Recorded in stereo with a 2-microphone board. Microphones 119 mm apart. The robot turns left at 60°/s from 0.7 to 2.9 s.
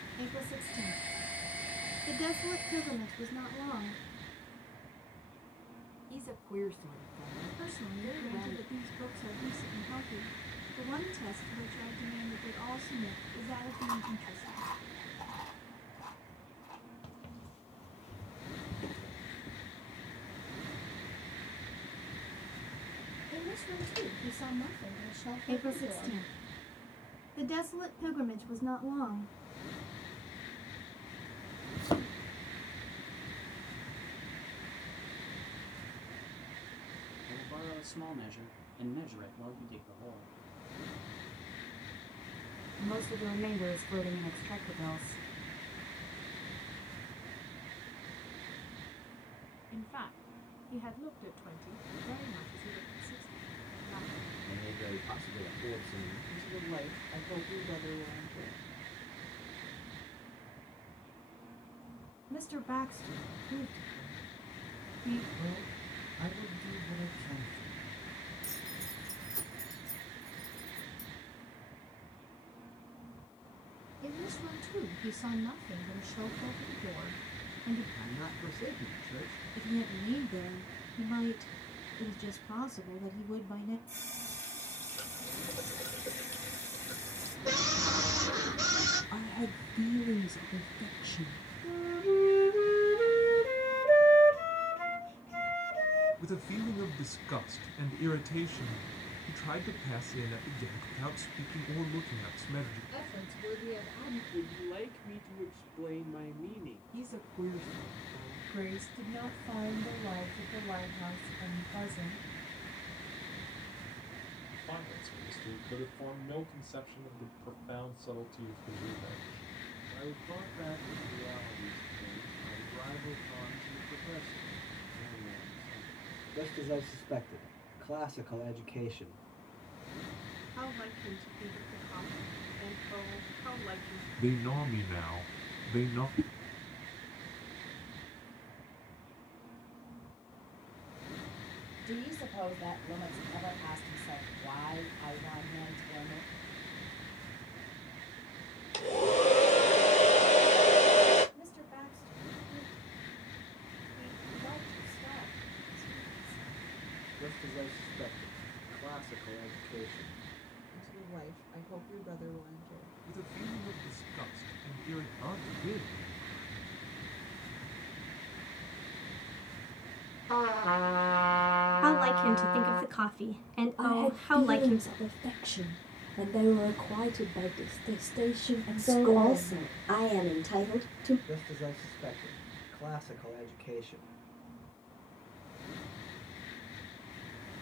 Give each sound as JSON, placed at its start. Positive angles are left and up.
{"t": 0.2, "sound": "a woman speaking", "azimuth_deg": -100, "distance_m": 1.5}
{"t": 6.1, "sound": "a woman speaking", "side_deg": -15, "distance_m": 1.1}
{"t": 7.6, "sound": "a woman speaking", "side_deg": -20, "distance_m": 1.3}
{"t": 13.7, "sound": "chewing", "side_deg": 30, "distance_m": 2.0}
{"t": 17.0, "sound": "footsteps", "side_deg": 50, "distance_m": 1.6}
{"t": 23.3, "sound": "a woman speaking", "side_deg": 10, "distance_m": 3.0}
{"t": 25.5, "sound": "a woman speaking", "side_deg": 20, "distance_m": 2.0}
{"t": 31.8, "sound": "a thud", "side_deg": 35, "distance_m": 0.6}
{"t": 37.3, "sound": "a man speaking", "side_deg": -40, "distance_m": 1.4}
{"t": 42.8, "sound": "a woman speaking", "side_deg": -10, "distance_m": 1.1}
{"t": 49.7, "sound": "a woman speaking", "side_deg": 20, "distance_m": 1.1}
{"t": 54.5, "sound": "a man speaking", "side_deg": 20, "distance_m": 3.5}
{"t": 56.3, "sound": "a woman speaking", "side_deg": -30, "distance_m": 3.0}
{"t": 62.3, "sound": "a woman speaking", "side_deg": 15, "distance_m": 1.4}
{"t": 65.3, "sound": "a man speaking", "side_deg": -40, "distance_m": 3.0}
{"t": 68.4, "sound": "keys jangling", "side_deg": 30, "distance_m": 1.6}
{"t": 74.0, "sound": "a woman speaking", "side_deg": -30, "distance_m": 1.4}
{"t": 78.0, "sound": "a man speaking", "side_deg": 35, "distance_m": 1.2}
{"t": 79.5, "sound": "a woman speaking", "side_deg": 25, "distance_m": 1.4}
{"t": 83.9, "sound": "a running tap", "side_deg": 15, "distance_m": 4.0}
{"t": 87.5, "sound": "a scream", "side_deg": -30, "distance_m": 2.5}
{"t": 89.1, "sound": "a woman speaking", "side_deg": 35, "distance_m": 1.5}
{"t": 91.6, "sound": "a flute", "side_deg": 15, "distance_m": 3.5}
{"t": 96.2, "sound": "a man speaking", "side_deg": 25, "distance_m": 1.3}
{"t": 102.9, "sound": "a woman speaking", "side_deg": 40, "distance_m": 2.5}
{"t": 104.3, "sound": "a man speaking", "side_deg": 5, "distance_m": 3.0}
{"t": 106.9, "sound": "a woman speaking", "side_deg": -20, "distance_m": 1.4}
{"t": 108.5, "sound": "a woman speaking", "side_deg": -20, "distance_m": 2.5}
{"t": 114.5, "sound": "a man speaking", "side_deg": 50, "distance_m": 2.5}
{"t": 119.9, "sound": "a man speaking", "side_deg": -10, "distance_m": 1.4}
{"t": 126.3, "sound": "a man speaking", "side_deg": -10, "distance_m": 3.0}
{"t": 130.6, "sound": "a woman speaking", "side_deg": -5, "distance_m": 2.5}
{"t": 134.2, "sound": "a man speaking", "side_deg": 25, "distance_m": 1.2}
{"t": 136.2, "sound": "a whoosh", "side_deg": -50, "distance_m": 0.7}
{"t": 141.9, "sound": "a woman speaking", "side_deg": 0, "distance_m": 3.5}
{"t": 148.7, "sound": "a hair dryer", "side_deg": 80, "distance_m": 1.0}
{"t": 151.3, "sound": "a woman speaking", "side_deg": 15, "distance_m": 4.0}
{"t": 157.2, "sound": "a man speaking", "side_deg": -20, "distance_m": 2.0}
{"t": 160.7, "sound": "a woman speaking", "side_deg": -30, "distance_m": 3.0}
{"t": 163.1, "sound": "a man speaking", "side_deg": 20, "distance_m": 1.1}
{"t": 165.2, "sound": "a man speaking", "side_deg": 0, "distance_m": 1.2}
{"t": 170.3, "sound": "a trumpet", "side_deg": 40, "distance_m": 1.6}
{"t": 171.8, "sound": "a woman speaking", "side_deg": -5, "distance_m": 1.4}
{"t": 173.8, "sound": "a woman speaking", "side_deg": -30, "distance_m": 3.0}
{"t": 178.8, "sound": "a woman speaking", "side_deg": 25, "distance_m": 2.5}
{"t": 181.3, "sound": "a man speaking", "side_deg": 5, "distance_m": 3.0}